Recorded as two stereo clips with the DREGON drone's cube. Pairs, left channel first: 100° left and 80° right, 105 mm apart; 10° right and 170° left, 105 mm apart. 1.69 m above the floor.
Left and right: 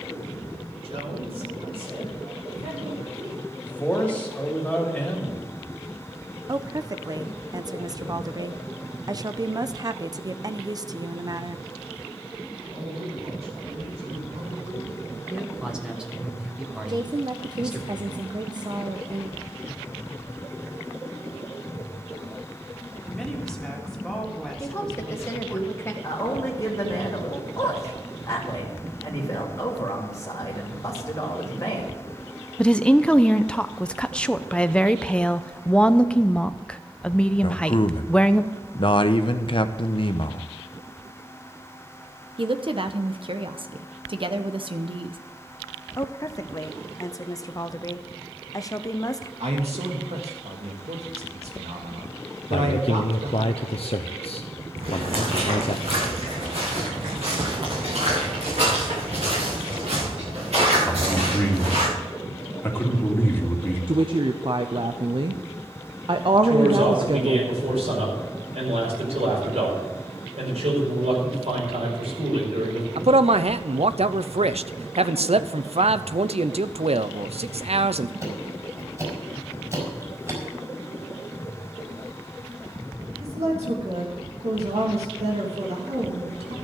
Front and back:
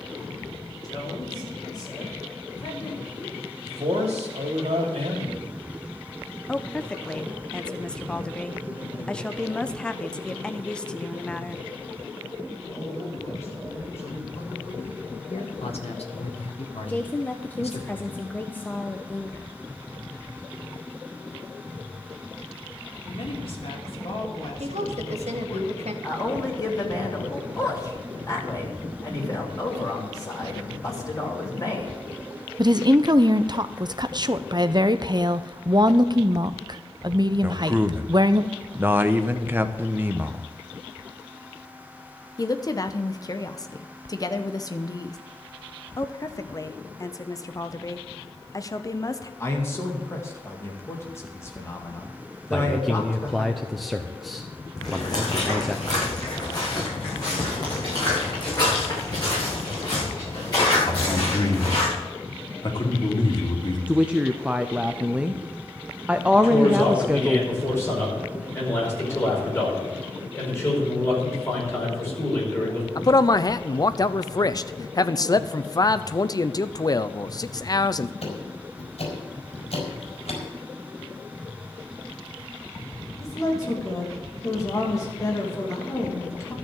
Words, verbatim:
Jones. Force are without end. Oh, perfectly, answered Mister Balderby. I shall be most happy to be of any use to you in the matter. Jason left the king's presence in great sorrow and grief. In many respects, Ball was... He hopes that this interview would trend only give the man a little push. That way, and he fell over on the side and busted all his veins. But his incoherent talk was cut short by a very pale, wan-looking monk of medium no height, proven. wearing a... Not even Captain Nemo. He looked about him with curiosity, together with assumed ease. Oh, perfectly, answered Mister Balderby. I shall be most... I am so impressed by the importance of this phenomenon that I again apply to the servants. I couldn't believe you would be... To which he replied laughingly, I already have a schedule. Began before sunup and lasted till after dark, and the children were lucky to find time for schooling during the... I put on my hat and walked out refreshed, having slept from five twenty until twelve, or six hours and... His legs were good. Those arms better for the home.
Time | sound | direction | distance
0.8 | a man speaking | 60° right | 5 m
3.6 | a man speaking | 175° left | 3 m
6.5 | a woman speaking | 85° right | 0.6 m
12.7 | a man speaking | 80° right | 8 m
15.3 | a man speaking | 5° left | 1.6 m
16.9 | a woman speaking | 75° right | 0.7 m
23.1 | a woman speaking | 15° left | 2.5 m
24.6 | a woman speaking | 165° left | 1.6 m
26.0 | a man speaking | 45° left | 2.5 m
32.6 | a woman speaking | straight behind | 0.5 m
37.4 | a man speaking | 105° left | 0.8 m
42.4 | a woman speaking | 60° right | 0.8 m
46.0 | a woman speaking | 45° left | 0.8 m
49.4 | a man speaking | 75° right | 2.5 m
52.5 | a man speaking | 80° left | 0.6 m
54.8 | footsteps | 65° right | 5.5 m
60.9 | a man speaking | 30° left | 2 m
63.9 | a woman speaking | 110° right | 0.6 m
66.4 | a man speaking | 80° right | 5.5 m
73.0 | a man speaking | 65° right | 0.6 m
78.2 | ticking | 20° right | 4.5 m
83.2 | a woman speaking | 70° right | 2.5 m